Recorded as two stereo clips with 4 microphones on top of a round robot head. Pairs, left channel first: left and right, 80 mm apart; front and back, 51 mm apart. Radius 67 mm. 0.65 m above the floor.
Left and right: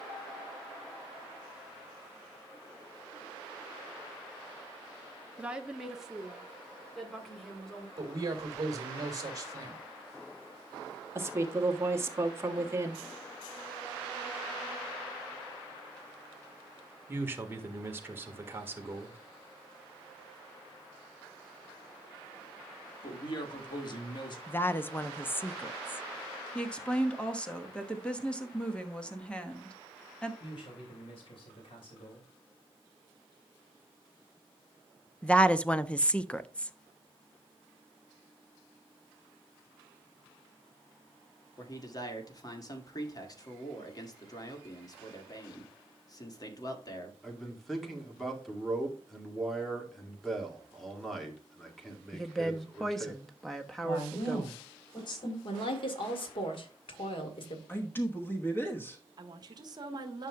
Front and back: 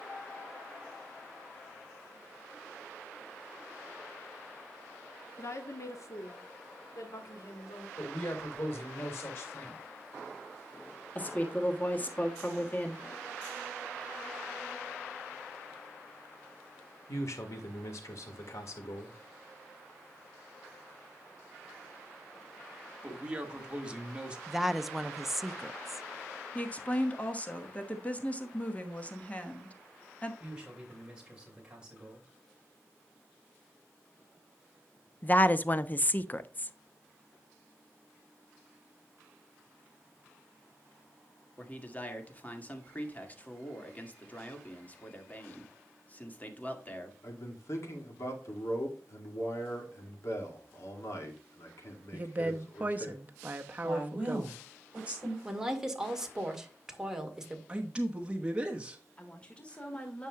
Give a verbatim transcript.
But I have been made a fool, that Buckingham is old. But we are proposing no such thing. A sweet little voice spoke from within. You shall be the new mistress of the Casa Gold. But we are proposing no... That is one of his secrets. He explained also that the business of moving was in hand, and... You shall be the new mistress of the Casa Gold. That is one of his secrets. For he desired to find some pretext for war against the Dryopians for their bane, since they dwelt there. I've been thinking about the rope and wire and bell all night, and I can't make it. He had been poisoned by a powerful dove. What's the... When life is all sport, toil is the... I do believe it is. I want you to sow my love.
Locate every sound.
5.4 s a woman speaking: 15° right, 0.8 m; by 7.9 s 5° left, 2.5 m
8.0 s a man speaking: 40° right, 2.5 m
11.2 s a woman speaking: 40° right, 1.5 m
17.1 s a man speaking: 25° right, 1.7 m
23.0 s a man speaking: 115° left, 1.9 m
24.5 s a woman speaking: 100° left, 0.6 m
26.6 s a woman speaking: 25° left, 1.2 m
30.4 s a man speaking: 110° left, 2.5 m
35.2 s a woman speaking: 25° left, 0.6 m
41.6 s a man speaking: 55° left, 1.9 m
47.2 s a man speaking: straight ahead, 2 m
52.1 s a woman speaking: 170° left, 0.7 m
53.8 s a woman speaking: 120° left, 3 m
55.4 s a woman speaking: 105° left, 2.0 m
57.7 s a man speaking: 130° left, 1.1 m
59.2 s a woman speaking: 65° right, 1.5 m